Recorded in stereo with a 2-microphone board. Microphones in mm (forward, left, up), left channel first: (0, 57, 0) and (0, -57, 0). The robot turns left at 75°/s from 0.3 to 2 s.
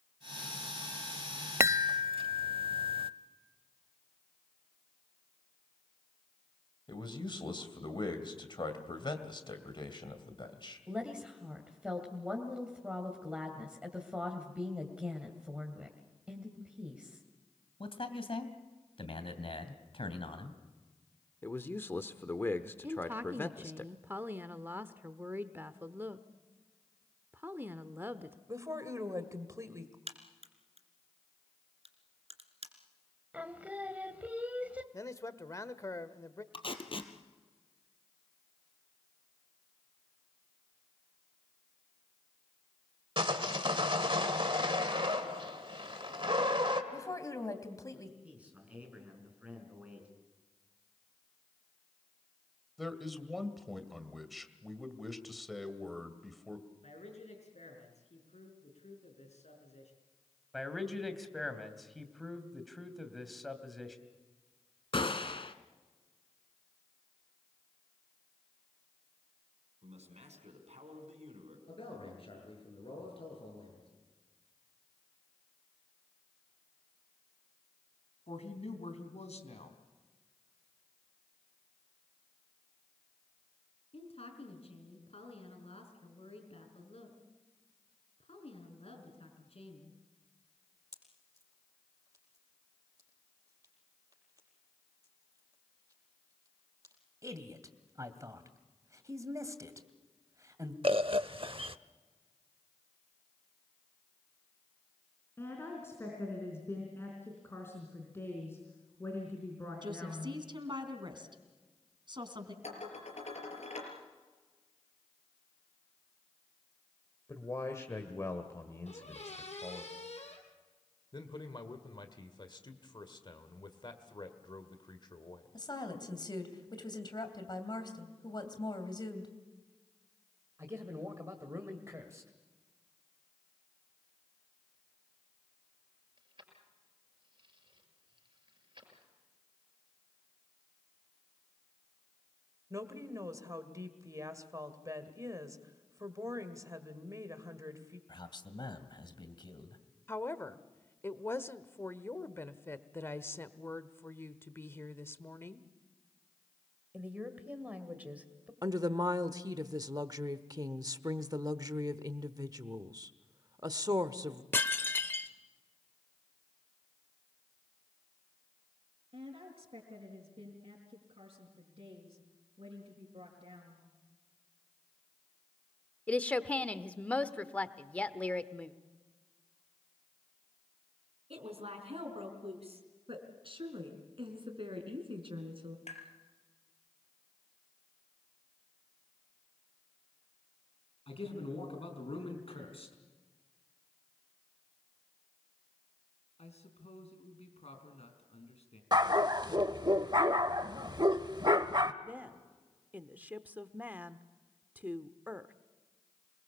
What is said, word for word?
It was useless for the Whigs to try to prevent this degradation of the bench. Letty's heart felt one little throb of gladness at the thought of being again at Thornwick, and in peace. "What's that you say?" demanded Ned, turning on him. It was useless for the Whigs to in try to prevent this degradation. Pollyanna lost her worried, baffled look. Pollyanna loved it. Before Udo had completely... I'm good at peace. Then they swept around the curve and the brick... Before Udo had completely... Peace on Abraham, the friend, await. There is one point on which we would wish to say a word before... By rigid experiments, he proved the truth of this supposition. By rigid experiments, he proved the truth of this supposition. We must master the power of the universe. A bell rang sharply from the row of telephone wires. For he knew where he was now. In talking of Jamie, Pollyanna lost her worried, baffled look. Pollyanna loved to talk of Jamie. Idiot, I thought. He's missed it. And... And I expect that it has been at Kit Carson for days, waiting to be brought Joseph down. Joseph seized him by the wrist. Saw something... But why should I dwell upon the incidents that followed? Then putting my whip in my teeth, I stooped for a stone, and with that threat drove the creature away. A silence ensued, which was interrupted by Marston, who once more resumed. I get up and walk about the room and curse. Nobody knows how deep the asphalt bed is, for borings have been made a hundred feet. Perhaps the man has been killed. However, it wasn't for your benefit that I sent word for you to be here this morning. In the European languages, under the mild heat of this luxury of kings springs the luxury of individuals, a source of... And I expect that it has been at Kit Carson for days, waiting to be brought down. It is Chopin in his most reflective yet lyric mood. It was like hell broke loose. But surely it is a very easy journey to... I get up and walk about the room and cursed. I suppose it would be proper not to understand. Then, in the ships of man, to earth.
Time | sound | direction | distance
1.6 | a chime | 25° right (ahead or behind) | 0.6 m
6.9 | a man speaking | 45° left (ahead or behind) | 2.5 m
10.9 | a woman speaking | 10° right (ahead or behind) | 2.5 m
17.8 | a man speaking | 55° left (ahead or behind) | 2 m
21.4 | a man speaking | 20° left (ahead or behind) | 0.9 m
22.8 | a woman speaking | 20° right (ahead or behind) | 1.0 m
28.5 | a woman speaking | 30° right (ahead or behind) | 1.7 m
30.1 | a crack | 65° right (ahead or behind) | 2 m
33.3 | singing | 15° right (ahead or behind) | 1.1 m
34.9 | a man speaking | 30° left (ahead or behind) | 1.1 m
36.5 | tape being pulled | 50° left (ahead or behind) | 2 m
43.2 | sawing | 50° right (ahead or behind) | 1.8 m
46.9 | a woman speaking | 30° left (ahead or behind) | 2.5 m
48.2 | a man speaking | 10° right (ahead or behind) | 5.5 m
52.8 | a man speaking | centre (ahead or behind) | 2 m
56.8 | a man speaking | 80° left | 5 m
60.5 | a man speaking | centre (ahead or behind) | 2.5 m
64.9 | a gunshot | 50° left (ahead or behind) | 1.2 m
69.8 | a man speaking | 75° right (ahead or behind) | 5 m
71.7 | a man speaking | 55° left (ahead or behind) | 8.5 m
78.3 | a woman speaking | 70° left (ahead or behind) | 3 m
83.9 | a woman speaking | 65° left (ahead or behind) | 5.5 m
90.9 | a pop | 35° right (ahead or behind) | 5 m
97.2 | a man speaking | 30° right (ahead or behind) | 2 m
100.8 | a bird | 50° right (ahead or behind) | 0.6 m
105.4 | a woman speaking | 20° left (ahead or behind) | 4 m
109.8 | a woman speaking | 45° right (ahead or behind) | 3 m
112.6 | dishes clattering | 75° left (ahead or behind) | 5 m
117.3 | a man speaking | 25° left (ahead or behind) | 1.7 m
118.8 | a squeak | 75° left (ahead or behind) | 3 m
121.1 | a man speaking | 45° left (ahead or behind) | 1.9 m
125.5 | a woman speaking | 40° left (ahead or behind) | 3 m
130.6 | a man speaking | 25° right (ahead or behind) | 1.7 m
136.2 | keys jangling | 50° right (ahead or behind) | 6 m
142.7 | a woman speaking | 30° right (ahead or behind) | 2 m
148.1 | a man speaking | 45° left (ahead or behind) | 1.9 m
150.1 | a woman speaking | 20° left (ahead or behind) | 1.1 m
156.9 | a woman speaking | 15° right (ahead or behind) | 2 m
158.6 | a woman speaking | 35° right (ahead or behind) | 1.0 m
164.5 | dishes clattering | 20° left (ahead or behind) | 1.0 m
169.1 | a woman speaking | 55° right (ahead or behind) | 5 m
176.1 | a woman speaking | 15° left (ahead or behind) | 1.0 m
181.3 | a woman speaking | 60° right (ahead or behind) | 4.5 m
183.1 | a woman speaking | 50° right (ahead or behind) | 4 m
185.9 | tapping | 75° left (ahead or behind) | 3.5 m
191.1 | a man speaking | 55° left (ahead or behind) | 5 m
196.4 | a man speaking | 70° left (ahead or behind) | 4 m
198.9 | a dog barking | 40° right (ahead or behind) | 0.7 m
202.0 | a woman speaking | 15° right (ahead or behind) | 0.8 m